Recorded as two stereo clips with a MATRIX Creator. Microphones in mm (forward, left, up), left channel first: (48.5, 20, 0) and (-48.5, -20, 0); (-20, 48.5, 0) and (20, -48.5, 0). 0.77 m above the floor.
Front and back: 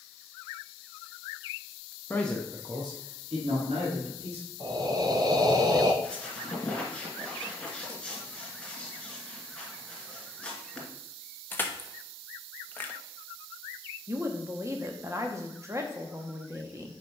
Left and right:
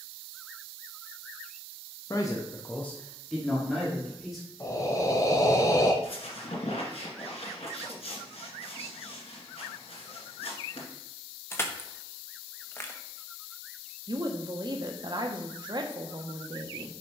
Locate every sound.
2.1 s a man speaking: 80° left, 1.0 m; by 4.5 s 150° right, 3.5 m
4.6 s breathing: 165° left, 1.0 m
6.0 s a squeak: 105° left, 1.9 m
11.5 s crushing: 75° left, 0.9 m
14.1 s a woman speaking: 100° right, 1.0 m